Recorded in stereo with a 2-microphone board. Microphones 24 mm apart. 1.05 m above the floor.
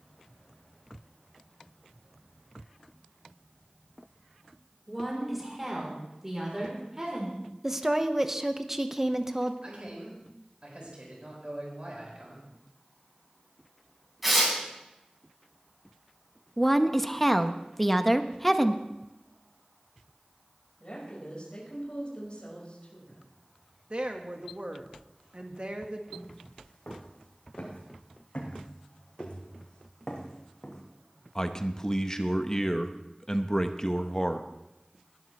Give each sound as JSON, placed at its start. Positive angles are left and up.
{"t": 4.9, "sound": "a woman speaking", "side_deg": 0, "distance_m": 3.5}
{"t": 7.6, "sound": "a woman speaking", "side_deg": -15, "distance_m": 1.0}
{"t": 9.6, "sound": "a man speaking", "side_deg": -45, "distance_m": 5.5}
{"t": 14.2, "sound": "tearing paper", "side_deg": -5, "distance_m": 4.5}
{"t": 16.6, "sound": "a woman speaking", "side_deg": 10, "distance_m": 0.8}
{"t": 20.8, "sound": "a woman speaking", "side_deg": 40, "distance_m": 5.0}
{"t": 23.9, "sound": "a woman speaking", "side_deg": -45, "distance_m": 1.5}
{"t": 26.1, "sound": "footsteps", "side_deg": 80, "distance_m": 5.5}
{"t": 31.4, "sound": "a man speaking", "side_deg": 25, "distance_m": 0.8}